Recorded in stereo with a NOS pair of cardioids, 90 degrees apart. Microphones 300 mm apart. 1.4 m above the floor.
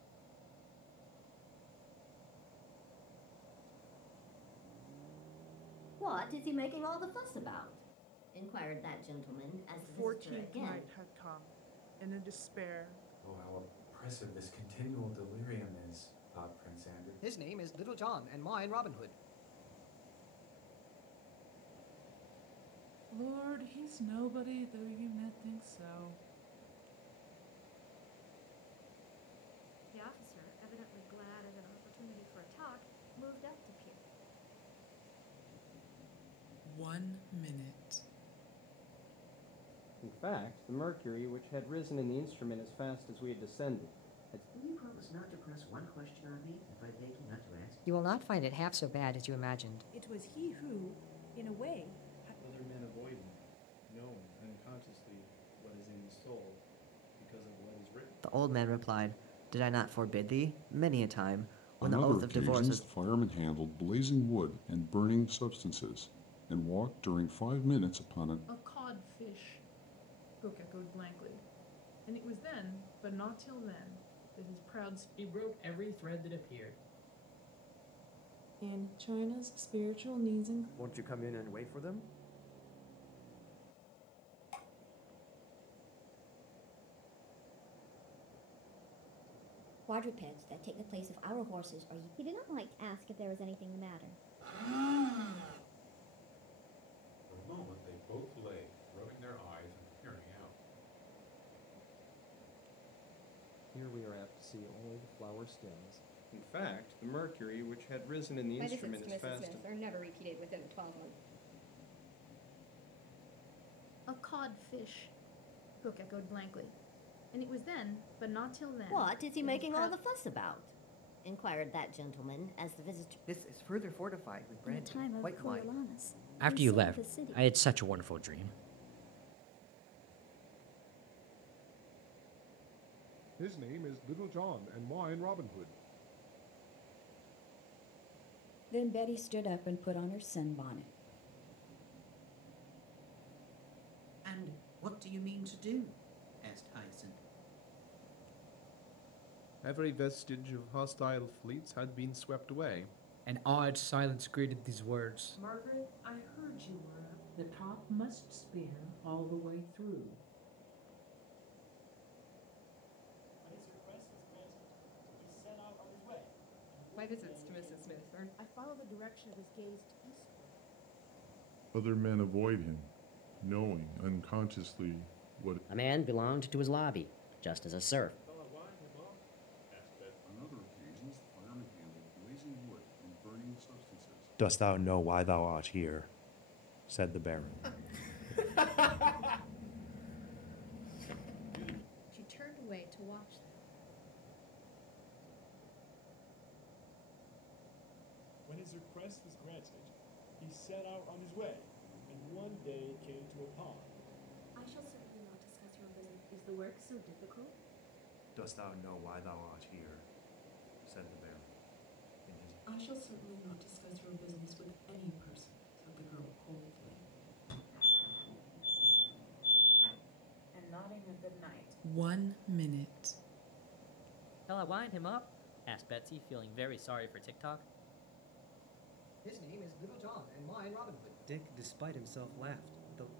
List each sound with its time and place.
6.0 s a woman speaking: straight ahead, 4 m; by 10.8 s 65° left, 3 m
9.8 s a woman speaking: 40° right, 0.8 m
13.2 s a man speaking: 65° left, 5.5 m
17.2 s a man speaking: 65° left, 0.8 m
23.1 s a woman speaking: 55° right, 1.9 m
29.9 s a woman speaking: 55° left, 1.6 m
36.6 s a woman speaking: 45° left, 1.1 m
40.0 s a man speaking: 15° left, 1.0 m
44.5 s a man speaking: 55° left, 4 m
47.9 s a man speaking: 60° left, 0.7 m
49.9 s a woman speaking: 25° left, 1.1 m
52.4 s a man speaking: 35° left, 5 m
58.2 s a man speaking: 55° right, 0.7 m
61.8 s a man speaking: 20° left, 0.9 m
68.5 s a woman speaking: 45° left, 2.0 m
75.2 s a man speaking: 40° left, 4.5 m
78.6 s a woman speaking: 15° right, 1.9 m
80.8 s a man speaking: 10° left, 1.1 m
84.5 s dripping: 65° left, 1.9 m
89.9 s a woman speaking: 25° right, 2.5 m
92.2 s a woman speaking: 25° right, 0.6 m
94.4 s a blender: 50° right, 3 m
97.3 s a man speaking: 45° left, 5 m
103.7 s a man speaking: 15° left, 1.0 m
106.3 s a man speaking: 35° left, 1.5 m
108.6 s a woman speaking: 25° right, 2 m
114.1 s a woman speaking: 45° left, 0.9 m
118.9 s a woman speaking: 25° left, 0.9 m
123.3 s a man speaking: 5° left, 1.5 m
124.7 s a woman speaking: 45° left, 0.6 m
126.4 s a man speaking: 55° right, 0.5 m
133.4 s a man speaking: 40° right, 0.5 m
138.7 s a woman speaking: 25° left, 1.0 m
144.2 s a man speaking: 60° right, 2.5 m
149.6 s a man speaking: 50° left, 0.9 m
153.3 s a man speaking: 45° right, 0.8 m
155.4 s a woman speaking: 70° left, 3.5 m
157.4 s a woman speaking: 55° right, 2 m
163.4 s a man speaking: 20° left, 6 m
167.0 s a woman speaking: 50° left, 1.6 m
168.4 s a woman speaking: 15° left, 1.4 m
171.7 s a man speaking: 60° right, 0.6 m
175.7 s a man speaking: 30° left, 0.8 m
178.3 s a man speaking: 30° left, 4.5 m
180.2 s a man speaking: straight ahead, 3 m
184.4 s a man speaking: 25° left, 0.5 m
187.3 s laughter: 25° left, 1.8 m
192.1 s a woman speaking: 30° left, 1.6 m
198.5 s a man speaking: 25° left, 1.8 m
204.6 s a woman speaking: 55° right, 3 m
206.3 s a woman speaking: 60° right, 1.9 m
208.4 s a man speaking: 65° left, 1.8 m
212.7 s a woman speaking: 20° left, 6 m
217.5 s a fire alarm: 60° left, 6 m
220.5 s a woman speaking: 30° left, 5.5 m
221.8 s a woman speaking: 50° right, 0.7 m
224.5 s a man speaking: 55° left, 0.7 m
229.2 s a man speaking: 40° left, 4.5 m
231.3 s a man speaking: 35° right, 1.1 m